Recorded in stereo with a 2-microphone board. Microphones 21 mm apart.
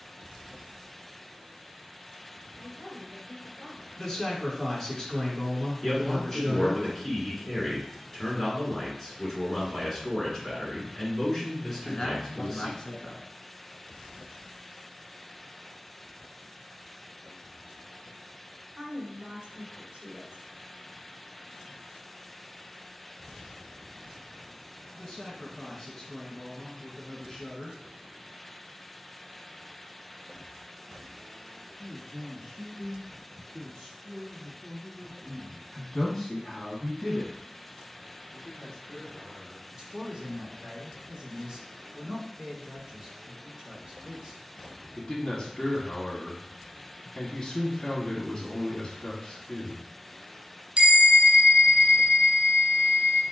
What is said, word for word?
The sacrifice, exclaimed Alma. He unlocked the door with a key he carried, turned on the lights, which were run by a storage battery, and motioned Mister Jenks to a seat. I am not interested to it. The sacrifice, exclaimed Alma with another shudder. I don't see how he did it. I think that's good, however. Explorers in that day, peasants, were not fair judges of each other's goods. It did not stir, however, and he soon found that it was only a stuffed skin.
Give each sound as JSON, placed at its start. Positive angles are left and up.
{"t": 2.6, "sound": "a woman speaking", "side_deg": -5, "distance_m": 2.0}
{"t": 4.0, "sound": "a man speaking", "side_deg": 10, "distance_m": 2.0}
{"t": 5.8, "sound": "a man speaking", "side_deg": 10, "distance_m": 2.5}
{"t": 11.8, "sound": "a man speaking", "side_deg": 35, "distance_m": 1.8}
{"t": 18.8, "sound": "a woman speaking", "side_deg": -45, "distance_m": 1.3}
{"t": 24.9, "sound": "a man speaking", "side_deg": 25, "distance_m": 2.5}
{"t": 31.8, "sound": "a man speaking", "side_deg": 0, "distance_m": 1.8}
{"t": 35.7, "sound": "a man speaking", "side_deg": 10, "distance_m": 1.0}
{"t": 38.3, "sound": "a man speaking", "side_deg": 20, "distance_m": 1.2}
{"t": 39.7, "sound": "a man speaking", "side_deg": -25, "distance_m": 1.8}
{"t": 45.0, "sound": "a man speaking", "side_deg": 20, "distance_m": 1.0}
{"t": 50.8, "sound": "a bell", "side_deg": -55, "distance_m": 1.0}